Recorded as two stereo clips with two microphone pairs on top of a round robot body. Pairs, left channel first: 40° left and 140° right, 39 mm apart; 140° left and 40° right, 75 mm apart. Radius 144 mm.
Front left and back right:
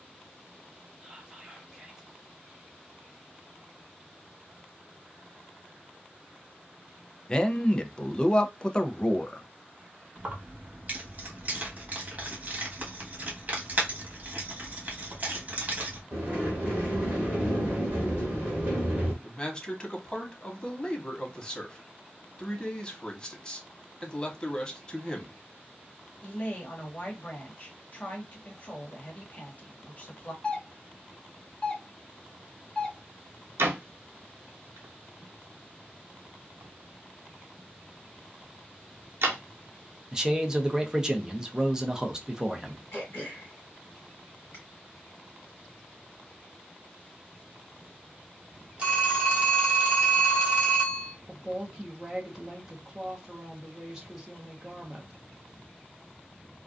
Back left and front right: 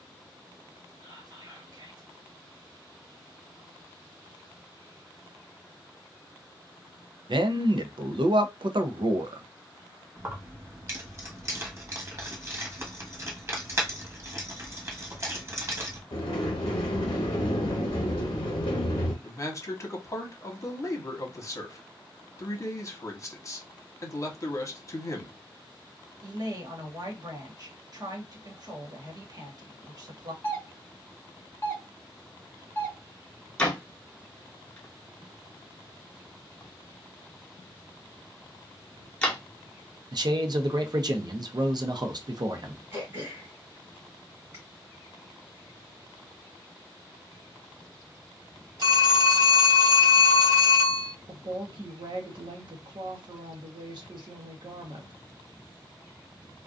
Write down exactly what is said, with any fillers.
Then it blew up with a roar. The master took a part of the labor of the serf, three days for instance, and left the rest to him. He lay on a wide branch, trying to control the heavy panting which the flock. The shades of the great Virginians rose in a host before him. A bulky, ragged length of cloth around the waist was the only garment.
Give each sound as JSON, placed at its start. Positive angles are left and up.
{"t": 1.0, "sound": "whispering", "azimuth_deg": -65, "distance_m": 1.5}
{"t": 7.3, "sound": "a man speaking", "azimuth_deg": -30, "distance_m": 0.5}
{"t": 10.2, "sound": "keys jangling", "azimuth_deg": -95, "distance_m": 1.0}
{"t": 16.1, "sound": "a sliding door", "azimuth_deg": 170, "distance_m": 0.7}
{"t": 19.2, "sound": "a man speaking", "azimuth_deg": 105, "distance_m": 1.1}
{"t": 26.2, "sound": "a woman speaking", "azimuth_deg": -10, "distance_m": 1.3}
{"t": 30.4, "sound": "a doorbell", "azimuth_deg": 100, "distance_m": 1.1}
{"t": 33.6, "sound": "a door slam", "azimuth_deg": -145, "distance_m": 0.7}
{"t": 40.1, "sound": "a man speaking", "azimuth_deg": -70, "distance_m": 0.6}
{"t": 42.9, "sound": "throat clearing", "azimuth_deg": 15, "distance_m": 1.5}
{"t": 48.8, "sound": "a phone ringing", "azimuth_deg": -75, "distance_m": 1.1}
{"t": 51.3, "sound": "a woman speaking", "azimuth_deg": -60, "distance_m": 0.7}